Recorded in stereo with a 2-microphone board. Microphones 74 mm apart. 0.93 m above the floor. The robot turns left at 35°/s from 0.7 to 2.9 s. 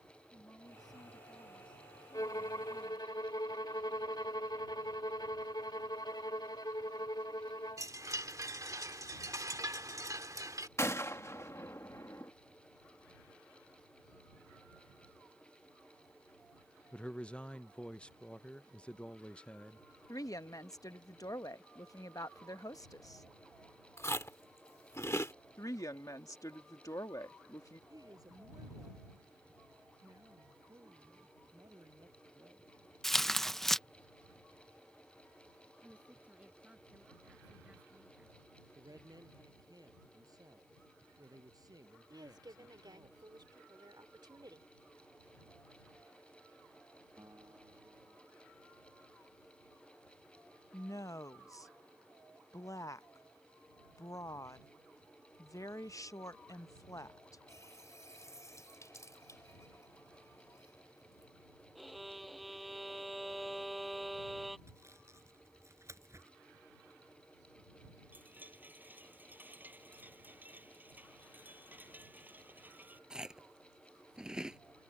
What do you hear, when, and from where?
0.3 s a woman speaking: 125° left; by 3.1 s 45° left
2.1 s a violin: 60° left (ahead or behind); by 7.9 s 75° left (ahead or behind)
7.8 s a chime: 50° right (ahead or behind)
10.8 s a gunshot: 40° left (ahead or behind)
16.9 s a man speaking: 15° left (ahead or behind)
20.1 s a woman speaking: 50° left (ahead or behind)
24.0 s chewing: 40° left (ahead or behind)
25.6 s a woman speaking: 50° left (ahead or behind)
27.9 s a woman speaking: 55° right (ahead or behind)
33.0 s tearing paper: 5° left (ahead or behind)
35.8 s a woman speaking: 20° right (ahead or behind)
38.8 s a man speaking: 60° right (ahead or behind)
42.1 s a woman speaking: 75° right (ahead or behind)
47.2 s a guitar: 50° right (ahead or behind)
50.7 s a woman speaking: 45° left (ahead or behind)
57.5 s a running tap: 40° left (ahead or behind)
61.8 s a violin: centre (ahead or behind)
64.7 s sawing: 40° right (ahead or behind)
68.1 s a chime: 25° right (ahead or behind)
73.1 s chewing: 10° right (ahead or behind)